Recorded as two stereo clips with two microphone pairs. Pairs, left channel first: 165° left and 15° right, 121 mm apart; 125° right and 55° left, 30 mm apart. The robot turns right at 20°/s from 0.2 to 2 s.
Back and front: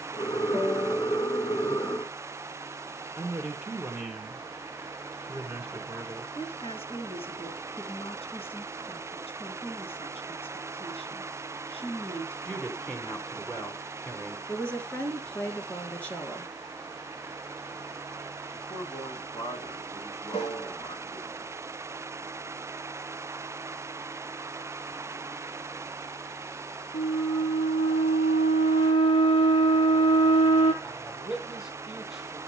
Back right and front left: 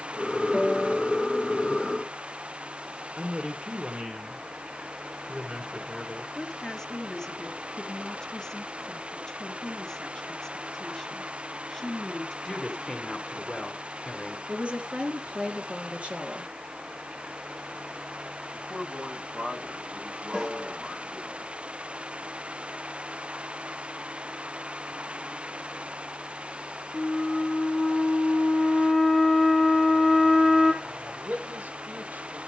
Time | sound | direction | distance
0.5 | a piano | 125° left | 4 m
3.2 | a man speaking | 50° left | 1.7 m
6.3 | a woman speaking | 160° left | 2.5 m
12.4 | a woman speaking | 130° right | 1.6 m
14.5 | a woman speaking | 90° left | 2.5 m
18.5 | a man speaking | 100° left | 9.5 m
20.3 | a snare drum | 125° left | 5.5 m
26.9 | a flute | 135° left | 2.5 m
30.8 | a man speaking | 65° left | 5 m